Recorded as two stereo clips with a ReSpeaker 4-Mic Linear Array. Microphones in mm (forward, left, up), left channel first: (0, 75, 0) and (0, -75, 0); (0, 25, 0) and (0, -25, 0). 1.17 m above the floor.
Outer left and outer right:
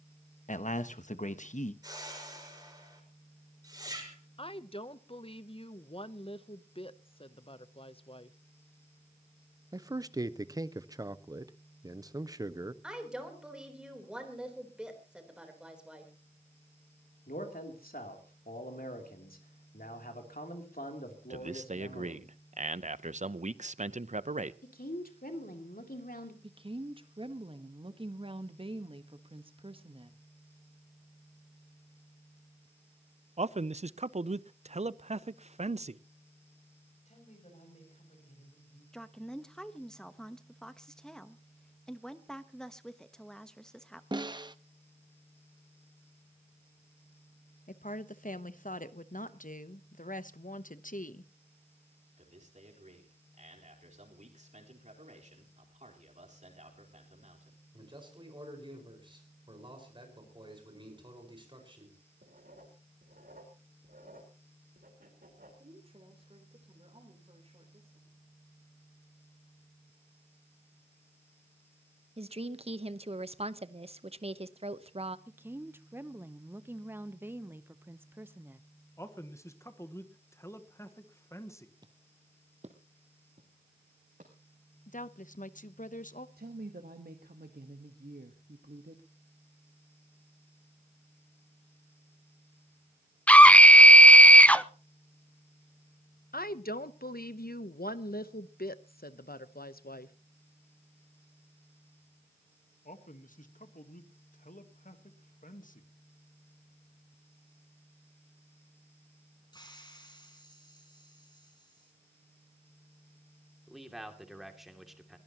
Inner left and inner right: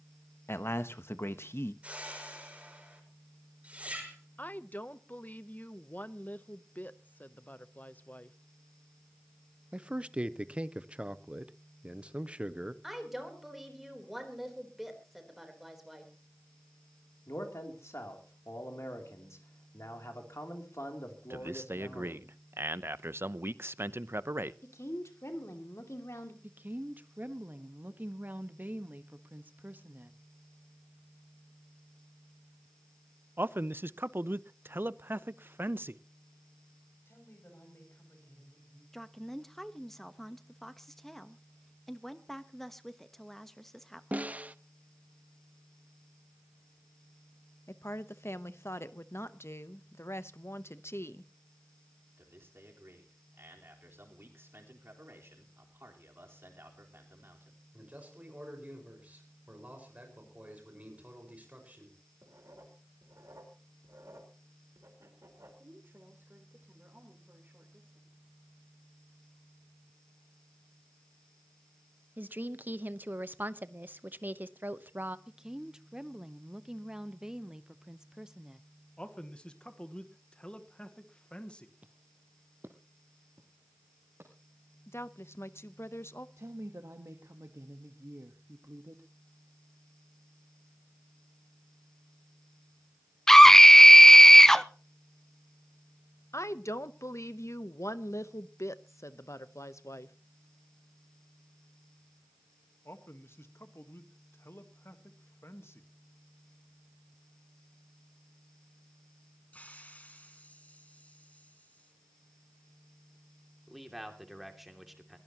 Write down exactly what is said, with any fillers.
At last, with a great he. "I don't believe you one little bit," said the butterfly's wife. "I first ate the cake of chocolate, then some sugar." "I don't believe you one little bit," said the butterfly's wife. North and South, all Americans, now have a common fund of glorious To this they memory. agreed, and after some weeks spent in preparation, He came trembling, looking round. He came trembling and looking round vainly for Prince Percinet. Often this is coupled with telepathic fancy. Tell me that I may comprehend it. Draken then tied himself onto the fox's tail, and went back thus with it to Lazarus's house. A part of the family thought it would not do, the rest wanted tea. To this they agreed, and after some weeks spent in preparation, a party of us set out for Phantom Mountain. In a justly ordered universe, where loss of equipoise would mean total destruction. The new trail skirted the timber only for a short distance. His dream keyed him to a responsiveness which made his throat throb. He came trembling and looking round vainly for Prince Percinet. Often this is coupled with telepathic fancy. Doubtless my two brothers all tell me that I may come again in a year, he pleaded. "I don't believe you one little bit," said the butterfly's wife. Often this is coupled with telepathic fancy. Leave out the direction which depends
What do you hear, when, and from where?
0.5 s a man speaking: 55° left (ahead or behind), 1.0 m
1.8 s a whoosh: 25° right (ahead or behind), 5 m
4.4 s a woman speaking: 40° left (ahead or behind), 0.8 m
9.7 s a man speaking: 25° right (ahead or behind), 0.6 m
12.8 s a woman speaking: 5° right (ahead or behind), 3.5 m
17.3 s a man speaking: 75° left (ahead or behind), 3 m
21.3 s a man speaking: 50° right (ahead or behind), 0.7 m
24.6 s a woman speaking: 70° left (ahead or behind), 2.5 m
26.4 s a woman speaking: 35° right (ahead or behind), 1.3 m
33.4 s a man speaking: 45° right (ahead or behind), 0.5 m
37.0 s a woman speaking: 50° left (ahead or behind), 7 m
38.9 s a woman speaking: 5° left (ahead or behind), 1.1 m
44.1 s a snare drum: 30° right (ahead or behind), 0.6 m
47.7 s a woman speaking: 60° left (ahead or behind), 0.9 m
52.2 s a man speaking: 55° right (ahead or behind), 4 m
57.7 s a man speaking: 35° right (ahead or behind), 5 m
62.2 s writing: 80° right, 4 m
65.6 s a woman speaking: 40° right (ahead or behind), 3.5 m
72.2 s a woman speaking: 40° right (ahead or behind), 0.9 m
75.3 s a woman speaking: 15° right (ahead or behind), 0.8 m
79.0 s a man speaking: 20° left (ahead or behind), 1.3 m
81.8 s footsteps: 30° right (ahead or behind), 1.4 m; by 84.3 s 60° right (ahead or behind), 4.5 m
84.9 s a woman speaking: 60° left (ahead or behind), 0.8 m
86.4 s a woman speaking: 85° right, 1.3 m
93.3 s a scream: 10° left (ahead or behind), 0.7 m
96.3 s a woman speaking: 85° left, 0.8 m
102.8 s a man speaking: 60° left (ahead or behind), 1.4 m
109.5 s a hiss: 30° left (ahead or behind), 3 m
113.7 s a man speaking: centre (ahead or behind), 2.5 m